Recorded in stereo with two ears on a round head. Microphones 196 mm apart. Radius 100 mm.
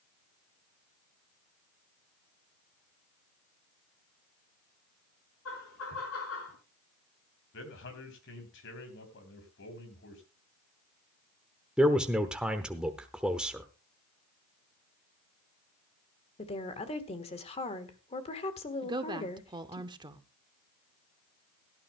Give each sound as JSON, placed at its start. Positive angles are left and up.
{"t": 5.5, "sound": "laughter", "side_deg": 75, "distance_m": 5.5}
{"t": 7.5, "sound": "a man speaking", "side_deg": 55, "distance_m": 3.5}
{"t": 11.8, "sound": "a man speaking", "side_deg": -5, "distance_m": 0.9}
{"t": 16.4, "sound": "a woman speaking", "side_deg": 30, "distance_m": 1.5}
{"t": 18.8, "sound": "a woman speaking", "side_deg": -20, "distance_m": 0.9}